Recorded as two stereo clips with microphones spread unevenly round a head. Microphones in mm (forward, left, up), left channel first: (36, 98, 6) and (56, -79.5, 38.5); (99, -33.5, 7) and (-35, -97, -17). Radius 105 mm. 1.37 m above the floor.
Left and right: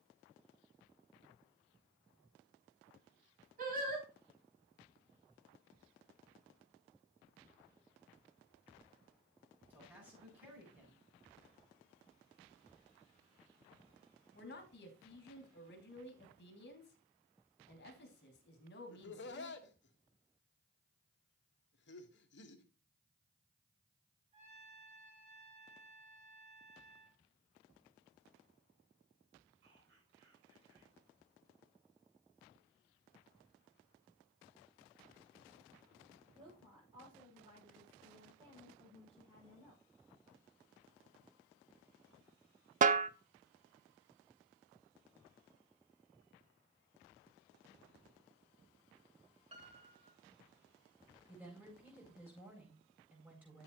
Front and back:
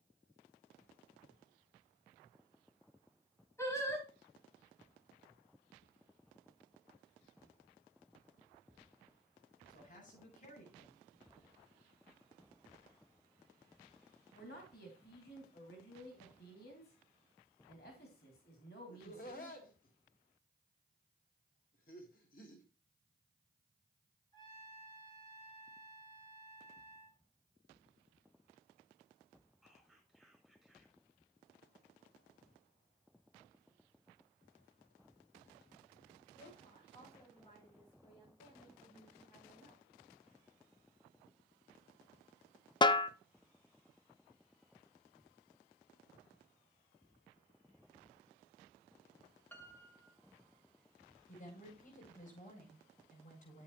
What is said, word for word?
So Hassel, who carried him? Were not the Ephesians originally Athenians? And Ephesus is no mean city. He then repeated his warning and went away.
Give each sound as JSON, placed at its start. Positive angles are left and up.
{"t": 3.6, "sound": "singing", "azimuth_deg": -45, "distance_m": 6.5}
{"t": 9.7, "sound": "a man speaking", "azimuth_deg": -5, "distance_m": 7.5}
{"t": 14.3, "sound": "a man speaking", "azimuth_deg": 70, "distance_m": 2.5}
{"t": 18.9, "sound": "laughter", "azimuth_deg": 75, "distance_m": 1.6}
{"t": 24.3, "sound": "a trumpet", "azimuth_deg": -35, "distance_m": 7.0}
{"t": 29.6, "sound": "whispering", "azimuth_deg": -65, "distance_m": 6.5}
{"t": 36.4, "sound": "a woman speaking", "azimuth_deg": -20, "distance_m": 6.5}
{"t": 42.8, "sound": "a snare drum", "azimuth_deg": -35, "distance_m": 0.5}
{"t": 49.5, "sound": "a piano", "azimuth_deg": -45, "distance_m": 1.8}
{"t": 51.3, "sound": "a woman speaking", "azimuth_deg": 0, "distance_m": 8.0}